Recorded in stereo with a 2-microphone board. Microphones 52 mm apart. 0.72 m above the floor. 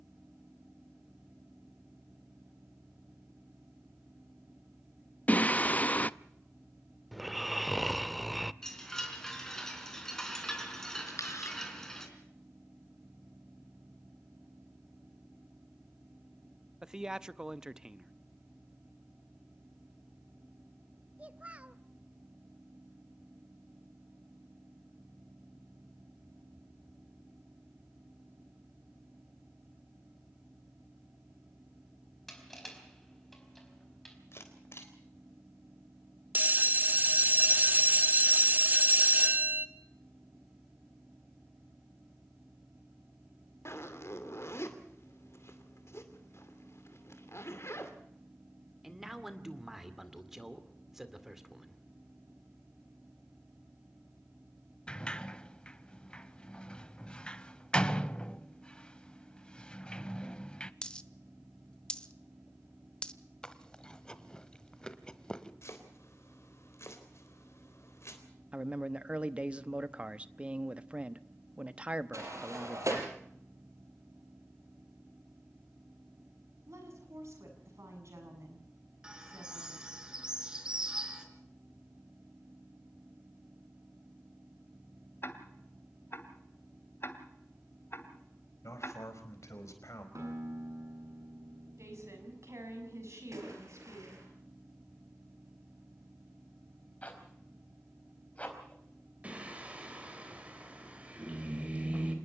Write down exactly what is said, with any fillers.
A theatrical entertainer. "Now undo my bundle, Joe," said the first woman. I remember in the early days of motor cars, being with a friend when a tire burst with a loud report. "Let us horsewhip the fine gentleman," said others. Not far from Till's pound. Dason, carrying his shield and spear.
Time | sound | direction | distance
5.3 | singing | 30° left (ahead or behind) | 0.5 m
7.1 | snoring | centre (ahead or behind) | 0.6 m
8.6 | a chime | 10° left (ahead or behind) | 3.5 m
11.1 | a camera shutter | 90° left | 4 m
16.8 | a man speaking | 15° right (ahead or behind) | 0.6 m
21.2 | a child speaking | 25° right (ahead or behind) | 1.2 m
26.2 | an explosion | 10° left (ahead or behind) | 5 m
32.3 | crushing | 5° left (ahead or behind) | 4.5 m
34.3 | a camera shutter | 55° left (ahead or behind) | 3.5 m
36.3 | a bell | 35° right (ahead or behind) | 1.0 m
43.6 | a zipper | 60° left (ahead or behind) | 2.5 m
48.8 | a man speaking | 5° right (ahead or behind) | 2 m
54.9 | a sliding door | 20° left (ahead or behind) | 0.6 m
60.8 | a dropped coin | 15° left (ahead or behind) | 1.0 m
63.4 | chewing | 15° left (ahead or behind) | 1.2 m
65.6 | chopping | 65° left (ahead or behind) | 3.5 m
68.5 | a man speaking | 25° right (ahead or behind) | 0.8 m
72.1 | a sliding door | 80° right | 5 m
76.7 | a woman speaking | 70° right (ahead or behind) | 7.5 m
79.0 | a bird | 15° right (ahead or behind) | 4 m
85.2 | ticking | 50° left (ahead or behind) | 2 m
88.6 | a man speaking | 75° left (ahead or behind) | 5 m
90.2 | a guitar | 85° right | 8.5 m
91.8 | a woman speaking | 65° right (ahead or behind) | 6.5 m
93.3 | a splash | 80° right | 6.5 m
97.0 | a zipper | 30° left (ahead or behind) | 4.5 m
99.2 | singing | 25° right (ahead or behind) | 3.5 m